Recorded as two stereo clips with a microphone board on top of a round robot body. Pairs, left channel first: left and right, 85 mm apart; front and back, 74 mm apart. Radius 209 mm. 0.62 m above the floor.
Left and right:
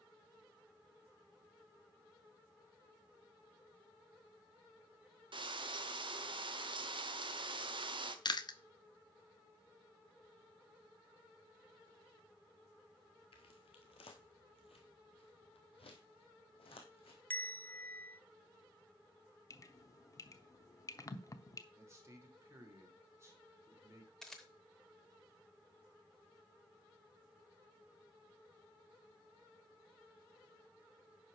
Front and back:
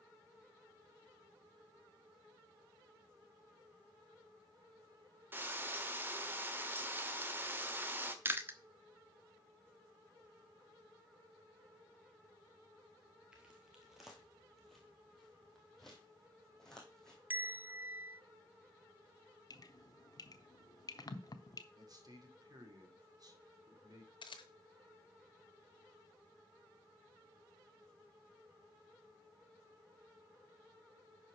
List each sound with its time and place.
5.3 s frying: 115° right, 1.2 m
8.2 s chewing: 120° left, 1.1 m
13.3 s footsteps: 100° left, 1.0 m; by 17.2 s 85° left, 3 m
17.3 s a bell: 140° left, 0.8 m
19.5 s dripping: 35° left, 0.8 m
21.8 s a man speaking: 150° right, 3.5 m
24.2 s a camera shutter: 5° left, 0.8 m